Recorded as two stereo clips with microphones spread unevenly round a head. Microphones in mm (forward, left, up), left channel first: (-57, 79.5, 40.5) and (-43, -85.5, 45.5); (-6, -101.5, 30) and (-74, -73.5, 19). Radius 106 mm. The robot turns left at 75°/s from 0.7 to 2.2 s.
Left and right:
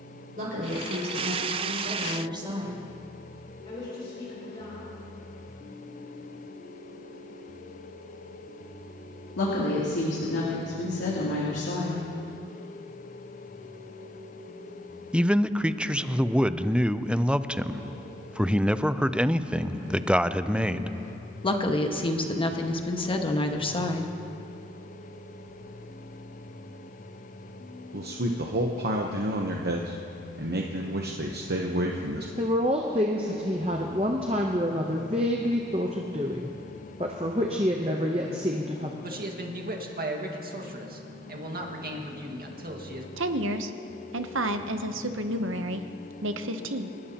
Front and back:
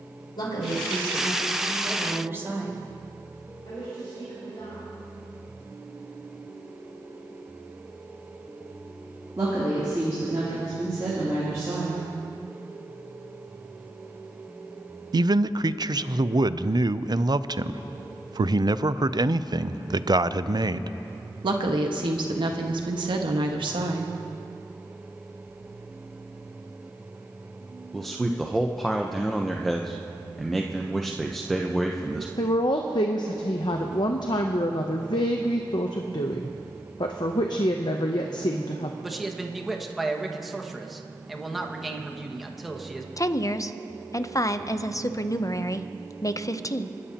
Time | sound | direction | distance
0.4 | a woman speaking | 35° right | 6 m
3.6 | a woman speaking | 30° left | 6.5 m
9.4 | a woman speaking | 90° left | 3 m
15.1 | a man speaking | 170° right | 0.5 m
21.4 | a woman speaking | 155° left | 1.5 m
27.9 | a man speaking | 110° right | 0.9 m
32.4 | a woman speaking | 20° right | 0.7 m
39.0 | a man speaking | 115° right | 1.8 m
43.2 | a woman speaking | 65° right | 0.7 m